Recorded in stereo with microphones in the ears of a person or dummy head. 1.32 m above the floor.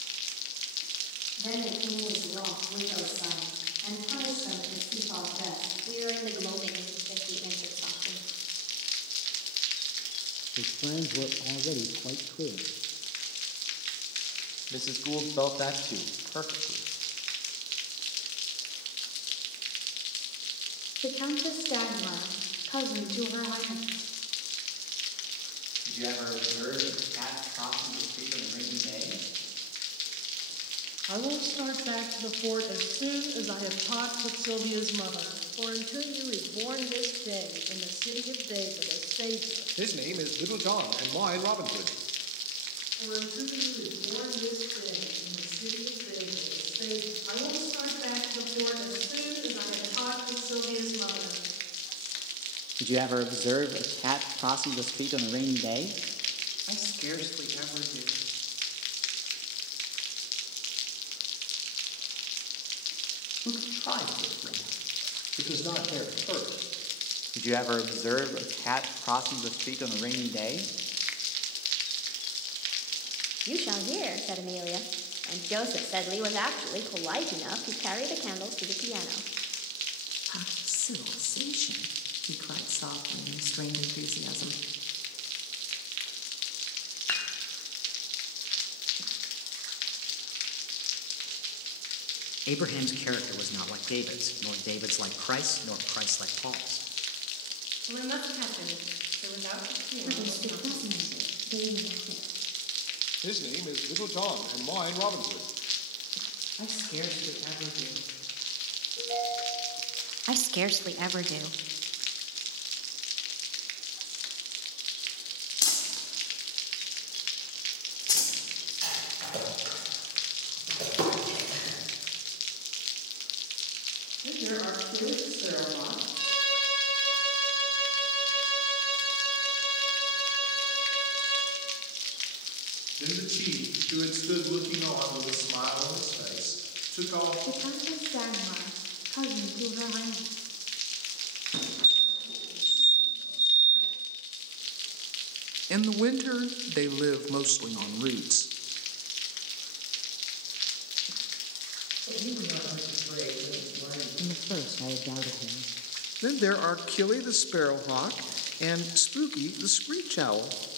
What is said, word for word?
Then the king was wroth with those sons, and punished them as he thought best. We are in the gloaming that he answered softly. His plans were already quite clear. Missus Gould felt that too, perfectly. The Countess Dagmar, cousin to Her Highness. Did you ever observe the cats crossing the street on Rainy Day? I will start back to the fort as soon as I have talked with Sylvia's mother. For until you is born this day in the city of David as Savior. His name is Little John, and mine Robin Hood. For until you is born this day in the city of David as Savior. I will start back to the fort as soon as I have talked with Sylvia's mother. Did you ever observe a cat crossing the street on a rainy day? I scarcely ever do. Who could try this ring? It was not there first. Did you ever observe a cat crossing the street on a rainy day? You shall hear, said Amelia. And Joseph Sedley was actually polite enough to carry the candles to the piano. Ah, civilization, he cried softly in strained enthusiasm. Abraham's character was not like David's, nor David's like Christ, nor Christ like Paul's. When that happened, there was out of His name is Little John, and mine Robin Hood. I scarcely ever do. I scarcely ever do. There are two ceremonies. Then the chief, who had stood looking on with a smile on his face, took off the Countess Dagmar, cousin to Her Highness. In the winter, they live mostly on roots. In the first, I had doubted him. Then there are Killy the sparrowhawk and Spooky the screech owl.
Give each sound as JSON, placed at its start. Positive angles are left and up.
{"t": 1.4, "sound": "a woman speaking", "side_deg": -15, "distance_m": 7.0}
{"t": 5.8, "sound": "a woman speaking", "side_deg": -20, "distance_m": 2.5}
{"t": 10.6, "sound": "a man speaking", "side_deg": 25, "distance_m": 0.5}
{"t": 14.7, "sound": "a man speaking", "side_deg": 30, "distance_m": 1.0}
{"t": 21.0, "sound": "a woman speaking", "side_deg": 35, "distance_m": 2.5}
{"t": 25.9, "sound": "a man speaking", "side_deg": -10, "distance_m": 7.5}
{"t": 31.1, "sound": "a woman speaking", "side_deg": -25, "distance_m": 1.6}
{"t": 35.6, "sound": "a woman speaking", "side_deg": -15, "distance_m": 1.3}
{"t": 39.8, "sound": "a man speaking", "side_deg": -55, "distance_m": 1.0}
{"t": 43.0, "sound": "a woman speaking", "side_deg": -80, "distance_m": 7.5}
{"t": 47.3, "sound": "a woman speaking", "side_deg": -70, "distance_m": 5.5}
{"t": 52.8, "sound": "a man speaking", "side_deg": -20, "distance_m": 0.6}
{"t": 56.7, "sound": "a woman speaking", "side_deg": 75, "distance_m": 2.5}
{"t": 63.5, "sound": "a man speaking", "side_deg": 30, "distance_m": 2.5}
{"t": 67.3, "sound": "a man speaking", "side_deg": 10, "distance_m": 0.7}
{"t": 71.1, "sound": "a finger snap", "side_deg": -15, "distance_m": 0.5}
{"t": 73.5, "sound": "a woman speaking", "side_deg": -5, "distance_m": 1.2}
{"t": 80.3, "sound": "a woman speaking", "side_deg": 90, "distance_m": 1.1}
{"t": 87.1, "sound": "dishes clattering", "side_deg": 20, "distance_m": 1.8}
{"t": 92.5, "sound": "a man speaking", "side_deg": 85, "distance_m": 1.1}
{"t": 97.9, "sound": "a woman speaking", "side_deg": -50, "distance_m": 3.0}
{"t": 100.1, "sound": "a woman speaking", "side_deg": -55, "distance_m": 1.7}
{"t": 103.2, "sound": "a man speaking", "side_deg": 35, "distance_m": 1.2}
{"t": 106.6, "sound": "a woman speaking", "side_deg": 30, "distance_m": 2.0}
{"t": 109.0, "sound": "a ringtone", "side_deg": -70, "distance_m": 9.0}
{"t": 110.3, "sound": "a woman speaking", "side_deg": -65, "distance_m": 0.7}
{"t": 115.6, "sound": "crumpling", "side_deg": 15, "distance_m": 2.0}
{"t": 118.8, "sound": "a rattle", "side_deg": -50, "distance_m": 5.0}
{"t": 124.2, "sound": "a man speaking", "side_deg": -85, "distance_m": 2.5}
{"t": 126.1, "sound": "a violin", "side_deg": -80, "distance_m": 9.0}
{"t": 133.0, "sound": "a man speaking", "side_deg": -70, "distance_m": 3.0}
{"t": 137.5, "sound": "a woman speaking", "side_deg": 75, "distance_m": 1.7}
{"t": 141.5, "sound": "a fire alarm", "side_deg": -70, "distance_m": 3.0}
{"t": 145.7, "sound": "a woman speaking", "side_deg": -70, "distance_m": 0.7}
{"t": 152.1, "sound": "a woman speaking", "side_deg": -65, "distance_m": 7.0}
{"t": 154.2, "sound": "a woman speaking", "side_deg": 30, "distance_m": 0.8}
{"t": 156.2, "sound": "a man speaking", "side_deg": 65, "distance_m": 0.7}